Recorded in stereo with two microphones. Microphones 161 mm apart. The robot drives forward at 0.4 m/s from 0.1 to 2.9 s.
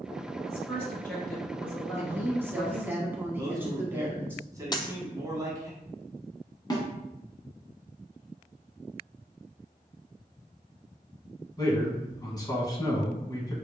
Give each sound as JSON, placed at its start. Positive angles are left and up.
{"t": 0.4, "sound": "a woman speaking", "side_deg": 15, "distance_m": 1.2}
{"t": 1.9, "sound": "a woman speaking", "side_deg": -15, "distance_m": 1.0}
{"t": 3.4, "sound": "a man speaking", "side_deg": -20, "distance_m": 1.0}
{"t": 4.7, "sound": "a dropped coin", "side_deg": 30, "distance_m": 0.5}
{"t": 6.7, "sound": "a snare drum", "side_deg": 25, "distance_m": 1.1}
{"t": 11.6, "sound": "a man speaking", "side_deg": 25, "distance_m": 1.2}